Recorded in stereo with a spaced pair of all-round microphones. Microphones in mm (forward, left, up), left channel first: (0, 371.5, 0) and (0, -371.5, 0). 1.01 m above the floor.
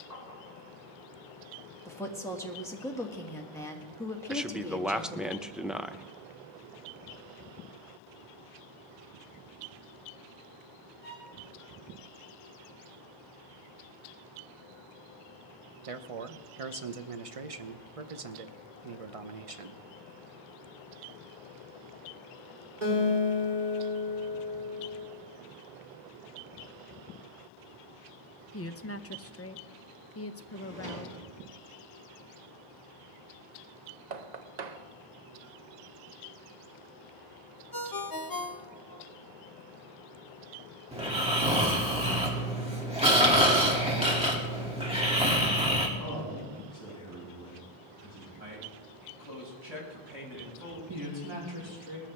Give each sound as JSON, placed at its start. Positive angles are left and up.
{"t": 0.1, "sound": "tapping", "side_deg": -70, "distance_m": 6.5}
{"t": 1.9, "sound": "a woman speaking", "side_deg": 5, "distance_m": 1.6}
{"t": 4.3, "sound": "a man speaking", "side_deg": 0, "distance_m": 0.6}
{"t": 11.0, "sound": "a violin", "side_deg": -70, "distance_m": 8.5}
{"t": 15.9, "sound": "a man speaking", "side_deg": -50, "distance_m": 0.8}
{"t": 22.8, "sound": "a guitar", "side_deg": -80, "distance_m": 4.5}
{"t": 28.5, "sound": "a woman speaking", "side_deg": 20, "distance_m": 0.6}
{"t": 30.5, "sound": "a drawer", "side_deg": -10, "distance_m": 6.0}
{"t": 34.1, "sound": "knocking", "side_deg": -65, "distance_m": 0.9}
{"t": 37.7, "sound": "a ringtone", "side_deg": 30, "distance_m": 0.6}
{"t": 40.9, "sound": "snoring", "side_deg": -10, "distance_m": 2.5}
{"t": 46.0, "sound": "a man speaking", "side_deg": -25, "distance_m": 8.5}
{"t": 48.4, "sound": "a man speaking", "side_deg": -60, "distance_m": 5.0}
{"t": 50.9, "sound": "a woman speaking", "side_deg": -45, "distance_m": 3.5}